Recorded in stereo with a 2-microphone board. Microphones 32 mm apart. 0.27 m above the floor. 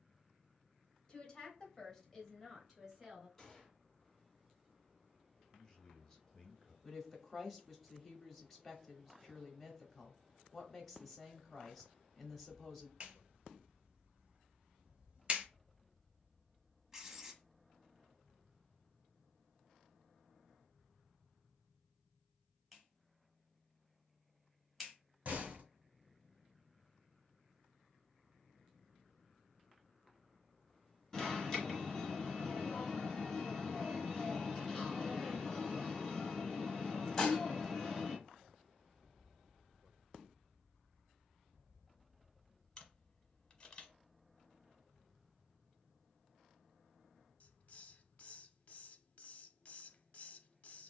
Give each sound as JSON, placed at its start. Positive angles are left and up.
{"t": 1.1, "sound": "a woman speaking", "side_deg": 25, "distance_m": 1.4}
{"t": 3.4, "sound": "a gunshot", "side_deg": 5, "distance_m": 2.5}
{"t": 5.5, "sound": "a man speaking", "side_deg": 10, "distance_m": 1.4}
{"t": 6.8, "sound": "a woman speaking", "side_deg": 0, "distance_m": 1.0}
{"t": 13.0, "sound": "a clap", "side_deg": -35, "distance_m": 0.9}
{"t": 16.9, "sound": "writing", "side_deg": -15, "distance_m": 0.6}
{"t": 22.7, "sound": "a clap", "side_deg": -5, "distance_m": 1.0}
{"t": 25.2, "sound": "a door slam", "side_deg": -50, "distance_m": 1.3}
{"t": 31.1, "sound": "an alarm", "side_deg": 10, "distance_m": 1.7}
{"t": 37.2, "sound": "dishes clattering", "side_deg": 15, "distance_m": 1.2}
{"t": 42.8, "sound": "a camera shutter", "side_deg": 25, "distance_m": 0.9}
{"t": 47.4, "sound": "a hiss", "side_deg": 40, "distance_m": 0.5}